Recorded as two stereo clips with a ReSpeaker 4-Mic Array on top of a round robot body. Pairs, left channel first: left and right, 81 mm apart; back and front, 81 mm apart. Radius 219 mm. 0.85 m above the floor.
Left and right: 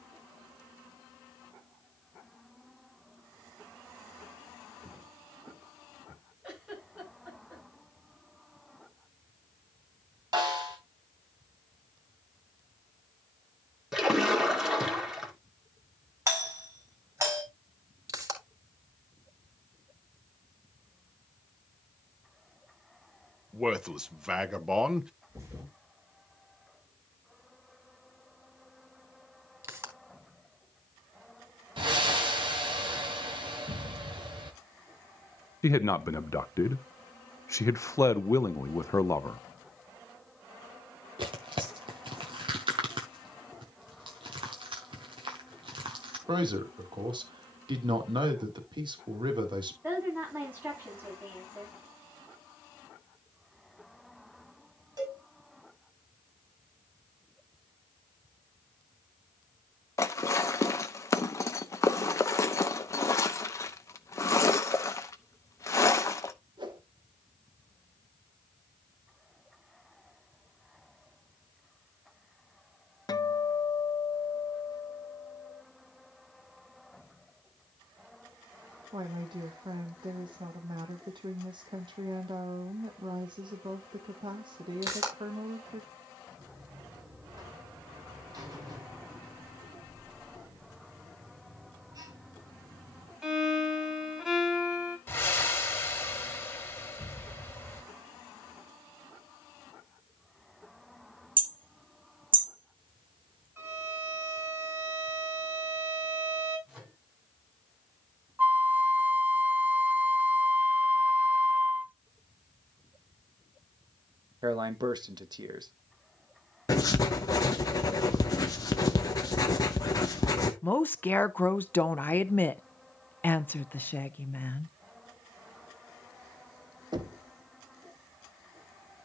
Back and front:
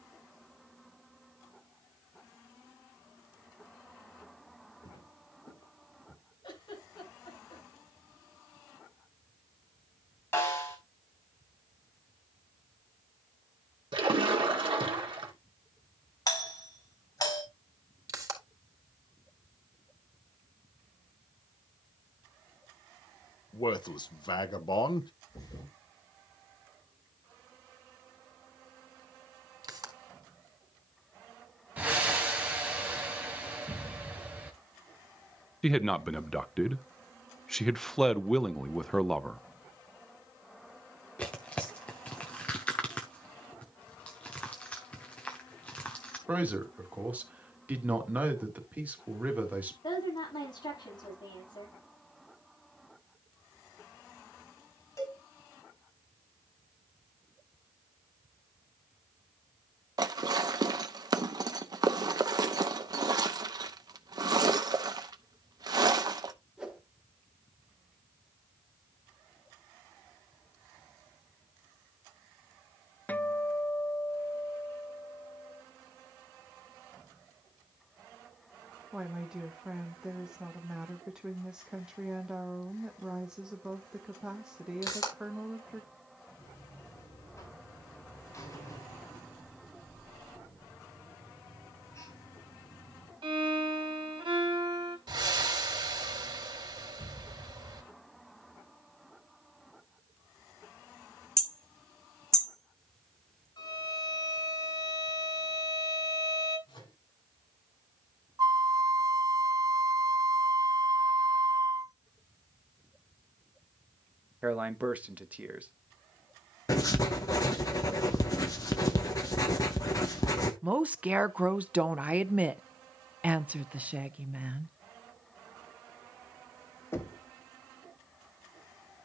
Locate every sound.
4.8 s footsteps: 150° right, 9 m
6.4 s a giggle: 165° right, 8.5 m
10.3 s a snare drum: 125° right, 5 m
13.9 s a splash: 5° right, 2.5 m
16.3 s a doorbell: 145° right, 5 m
18.1 s a pop: 45° right, 4 m
23.5 s a man speaking: 170° right, 1.0 m
25.3 s a thud: 145° right, 7 m
29.6 s a pop: 35° right, 3.5 m
31.8 s breathing: 70° right, 1.8 m
35.6 s a man speaking: 100° left, 0.8 m
41.2 s tearing paper: 105° right, 0.6 m
46.3 s a man speaking: 70° right, 2.5 m
49.8 s a woman speaking: 155° right, 9 m
55.0 s a cowbell: 130° right, 5.5 m
60.0 s dishes clattering: 35° left, 0.8 m
66.6 s a whoosh: 80° right, 3 m
73.1 s a guitar: 115° left, 0.7 m
78.9 s a woman speaking: 80° right, 1.3 m
84.8 s a pop: 140° right, 4.5 m
86.4 s a buzzer: 130° right, 5.5 m
93.2 s a violin: 5° right, 2.5 m
95.1 s breathing: 25° left, 2.5 m
101.4 s hammering: 95° right, 1.8 m
103.6 s a violin: 155° right, 8.5 m
106.7 s a microwave: 170° right, 8 m
108.4 s a flute: 25° right, 0.6 m
114.4 s a man speaking: 70° right, 1.4 m
116.7 s writing: 135° left, 0.6 m
120.6 s a woman speaking: 55° left, 0.8 m
126.9 s knocking: 120° right, 1.3 m